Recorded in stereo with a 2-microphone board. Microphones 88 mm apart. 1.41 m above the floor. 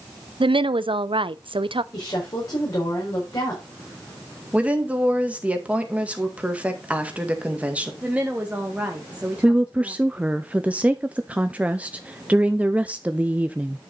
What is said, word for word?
The minnow was all right, so he talked. He shuffled to the door and looked out. Within doors, the appointments were perfect after the convention. The minnow was all right, so he talked. We will pursue her for the sake of the contrast during the rest of the evening.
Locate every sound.
0.4 s a woman speaking: 75° right (ahead or behind), 0.5 m
1.9 s a woman speaking: 45° left (ahead or behind), 4.5 m
4.5 s a woman speaking: 15° right (ahead or behind), 1.9 m
8.0 s a woman speaking: 15° right (ahead or behind), 1.2 m
9.4 s a woman speaking: 15° right (ahead or behind), 0.5 m